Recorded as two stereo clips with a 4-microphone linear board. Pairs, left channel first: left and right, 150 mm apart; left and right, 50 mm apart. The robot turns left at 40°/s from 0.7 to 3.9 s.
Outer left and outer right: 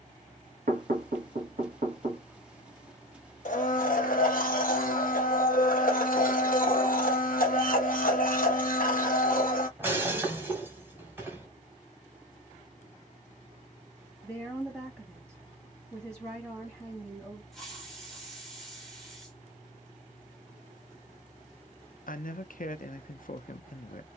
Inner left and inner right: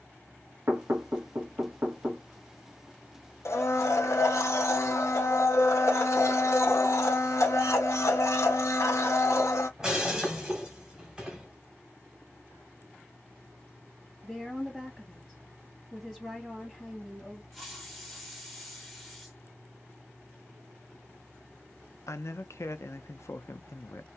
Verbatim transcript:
There on the back of it, with his right arm hanging over. I never cared anything for him anyway.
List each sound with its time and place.
0.7 s knocking: 70° right (ahead or behind), 1.7 m; by 2.2 s 45° right (ahead or behind), 1.7 m
3.5 s a blender: 65° left (ahead or behind), 1.1 m; by 9.7 s 80° left, 1.1 m
9.8 s breaking glass: 15° right (ahead or behind), 1.4 m
14.2 s a woman speaking: 5° left (ahead or behind), 0.9 m
17.5 s a hiss: centre (ahead or behind), 1.6 m
22.1 s a man speaking: 70° left (ahead or behind), 0.6 m